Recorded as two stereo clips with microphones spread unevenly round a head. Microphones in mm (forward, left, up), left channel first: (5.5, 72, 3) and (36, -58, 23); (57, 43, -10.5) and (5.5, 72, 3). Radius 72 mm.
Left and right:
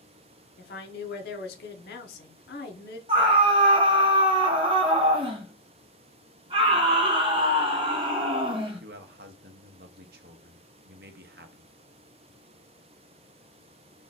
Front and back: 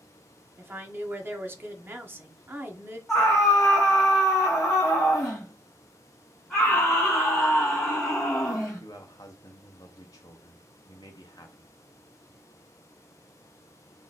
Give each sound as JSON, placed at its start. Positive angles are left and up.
{"t": 0.6, "sound": "a woman speaking", "azimuth_deg": 105, "distance_m": 1.1}
{"t": 3.1, "sound": "a scream", "azimuth_deg": -125, "distance_m": 1.3}
{"t": 8.8, "sound": "a man speaking", "azimuth_deg": -85, "distance_m": 0.8}